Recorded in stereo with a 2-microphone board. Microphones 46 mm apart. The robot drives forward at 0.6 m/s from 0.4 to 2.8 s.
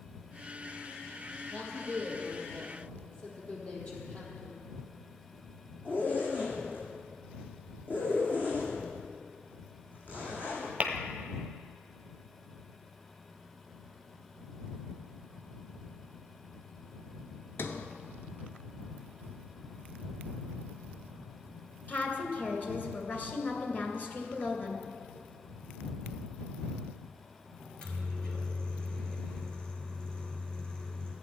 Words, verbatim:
What he did, said the good-natured captain. Cabs and carriages were rushing up and down the street below them.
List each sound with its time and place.
1.5 s a woman speaking: 30° left (ahead or behind), 3 m; by 4.5 s 25° left (ahead or behind), 3.5 m
5.8 s a zipper: 45° left (ahead or behind), 2.5 m
10.8 s tapping: 25° right (ahead or behind), 1.2 m
17.6 s a sliding door: 60° left (ahead or behind), 0.8 m
21.9 s a woman speaking: 40° left (ahead or behind), 1.7 m
27.6 s a microwave: 20° left (ahead or behind), 2 m